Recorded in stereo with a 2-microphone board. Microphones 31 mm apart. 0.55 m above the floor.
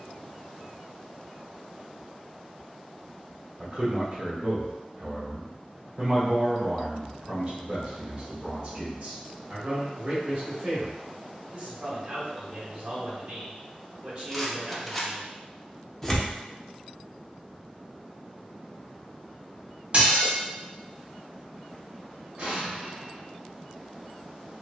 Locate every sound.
3.6 s a man speaking: 35° right (ahead or behind), 1.5 m
9.5 s a man speaking: 35° right (ahead or behind), 1.2 m
11.5 s a man speaking: 30° right (ahead or behind), 1.5 m
14.3 s a rattle: 10° left (ahead or behind), 0.6 m
16.0 s tearing paper: 15° left (ahead or behind), 0.5 m
19.9 s dishes clattering: 40° right (ahead or behind), 0.7 m
22.4 s an explosion: 40° right (ahead or behind), 1.0 m